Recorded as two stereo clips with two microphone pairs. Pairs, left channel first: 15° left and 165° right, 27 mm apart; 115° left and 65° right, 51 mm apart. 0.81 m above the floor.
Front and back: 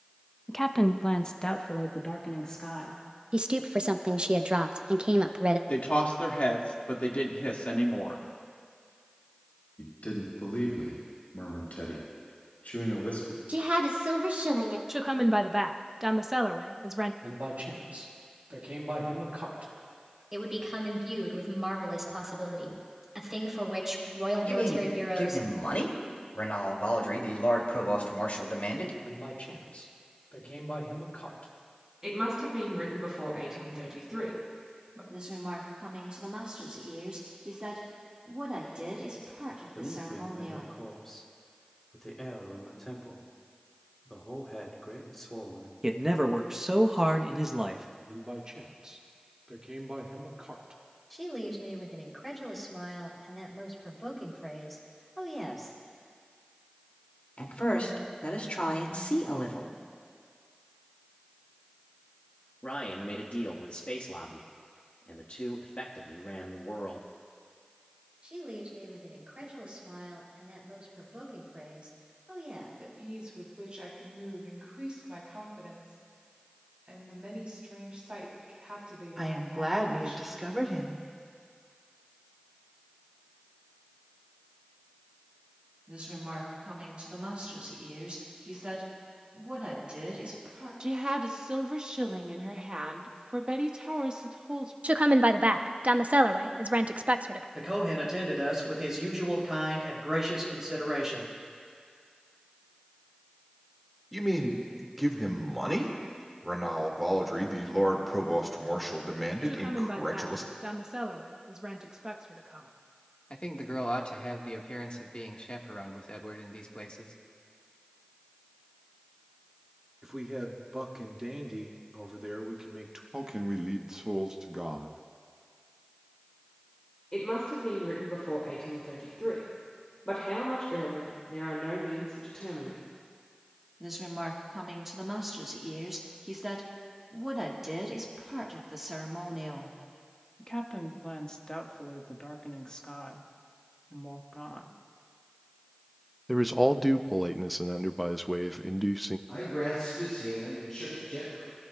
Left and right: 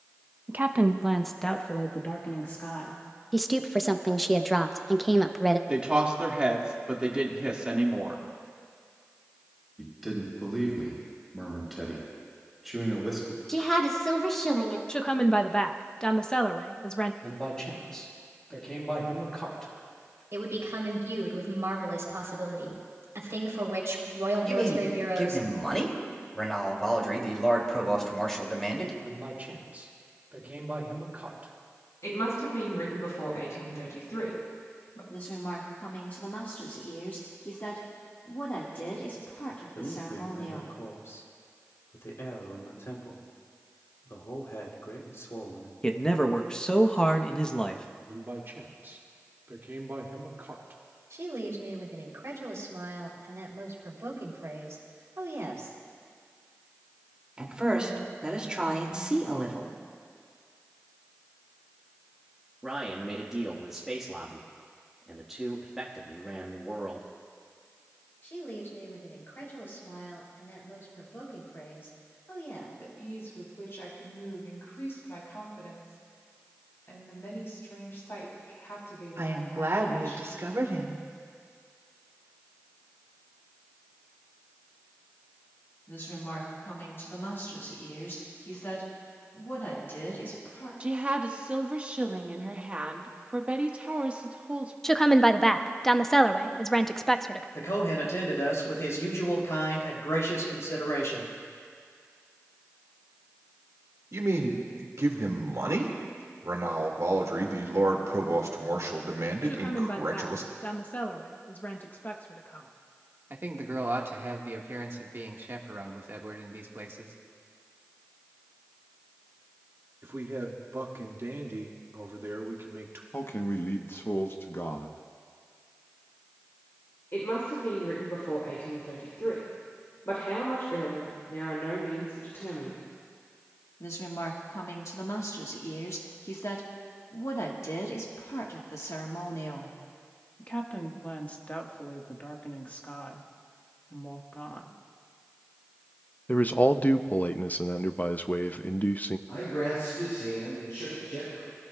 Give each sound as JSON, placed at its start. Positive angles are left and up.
{"t": 0.5, "sound": "a woman speaking", "azimuth_deg": -60, "distance_m": 0.8}
{"t": 3.3, "sound": "a woman speaking", "azimuth_deg": -160, "distance_m": 0.7}
{"t": 5.7, "sound": "a woman speaking", "azimuth_deg": 5, "distance_m": 1.8}
{"t": 9.8, "sound": "a man speaking", "azimuth_deg": 25, "distance_m": 4.0}
{"t": 13.5, "sound": "a woman speaking", "azimuth_deg": -165, "distance_m": 1.8}
{"t": 14.9, "sound": "a woman speaking", "azimuth_deg": 140, "distance_m": 0.7}
{"t": 17.2, "sound": "a man speaking", "azimuth_deg": -170, "distance_m": 5.0}
{"t": 20.3, "sound": "a woman speaking", "azimuth_deg": -90, "distance_m": 3.5}
{"t": 24.4, "sound": "a man speaking", "azimuth_deg": 35, "distance_m": 2.5}
{"t": 29.0, "sound": "a man speaking", "azimuth_deg": 0, "distance_m": 3.0}
{"t": 32.0, "sound": "a woman speaking", "azimuth_deg": 125, "distance_m": 6.5}
{"t": 35.1, "sound": "a woman speaking", "azimuth_deg": 160, "distance_m": 1.8}
{"t": 39.8, "sound": "a man speaking", "azimuth_deg": 95, "distance_m": 3.0}
{"t": 45.8, "sound": "a man speaking", "azimuth_deg": 150, "distance_m": 0.8}
{"t": 48.1, "sound": "a man speaking", "azimuth_deg": -105, "distance_m": 2.0}
{"t": 51.1, "sound": "a woman speaking", "azimuth_deg": -70, "distance_m": 3.0}
{"t": 57.4, "sound": "a woman speaking", "azimuth_deg": 5, "distance_m": 2.0}
{"t": 62.6, "sound": "a man speaking", "azimuth_deg": 20, "distance_m": 1.3}
{"t": 68.2, "sound": "a woman speaking", "azimuth_deg": 155, "distance_m": 4.5}
{"t": 72.8, "sound": "a woman speaking", "azimuth_deg": 150, "distance_m": 6.0}
{"t": 79.2, "sound": "a woman speaking", "azimuth_deg": -80, "distance_m": 2.5}
{"t": 85.9, "sound": "a woman speaking", "azimuth_deg": 155, "distance_m": 6.5}
{"t": 90.8, "sound": "a woman speaking", "azimuth_deg": -125, "distance_m": 1.1}
{"t": 94.8, "sound": "a woman speaking", "azimuth_deg": -170, "distance_m": 0.6}
{"t": 97.5, "sound": "a man speaking", "azimuth_deg": 125, "distance_m": 4.0}
{"t": 104.1, "sound": "a man speaking", "azimuth_deg": -70, "distance_m": 2.0}
{"t": 109.4, "sound": "a woman speaking", "azimuth_deg": 145, "distance_m": 0.8}
{"t": 113.3, "sound": "a man speaking", "azimuth_deg": -25, "distance_m": 1.5}
{"t": 120.0, "sound": "a man speaking", "azimuth_deg": -95, "distance_m": 1.7}
{"t": 123.1, "sound": "a man speaking", "azimuth_deg": 135, "distance_m": 0.9}
{"t": 127.1, "sound": "a woman speaking", "azimuth_deg": 80, "distance_m": 3.0}
{"t": 133.8, "sound": "a woman speaking", "azimuth_deg": 115, "distance_m": 1.4}
{"t": 140.4, "sound": "a woman speaking", "azimuth_deg": 65, "distance_m": 1.3}
{"t": 146.3, "sound": "a man speaking", "azimuth_deg": 105, "distance_m": 0.5}
{"t": 149.3, "sound": "a man speaking", "azimuth_deg": 95, "distance_m": 7.0}